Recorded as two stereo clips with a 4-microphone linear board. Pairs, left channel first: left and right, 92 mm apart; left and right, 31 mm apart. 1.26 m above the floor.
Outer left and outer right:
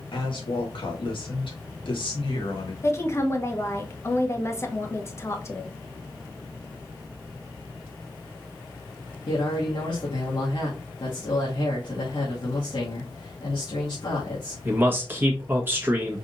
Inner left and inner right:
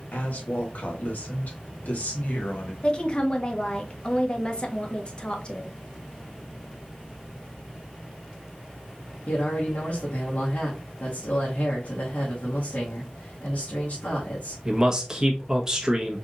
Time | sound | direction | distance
0.1 | a woman speaking | 65° left (ahead or behind) | 2 m
2.8 | a woman speaking | 30° left (ahead or behind) | 1.0 m
9.3 | a man speaking | 60° left (ahead or behind) | 2 m
14.7 | a man speaking | 20° right (ahead or behind) | 1.2 m